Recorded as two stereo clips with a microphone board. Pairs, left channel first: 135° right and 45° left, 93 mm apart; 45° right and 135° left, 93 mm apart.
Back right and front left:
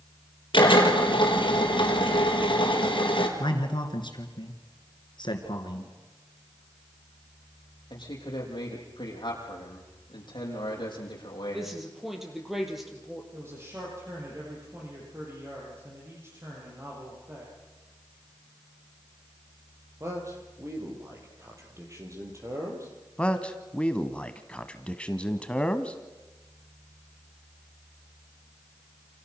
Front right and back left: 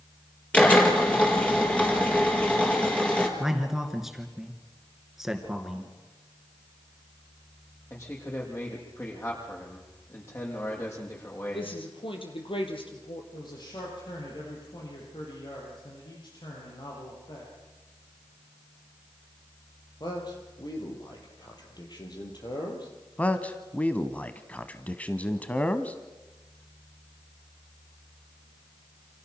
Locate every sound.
0.5 s a drill: 120° right, 4 m
3.4 s a man speaking: 140° right, 3 m
7.9 s a man speaking: 105° right, 7 m
11.5 s a woman speaking: 40° right, 4.5 m
13.3 s a man speaking: 15° right, 8 m
20.0 s a man speaking: 10° right, 6 m
23.2 s a man speaking: 85° right, 1.2 m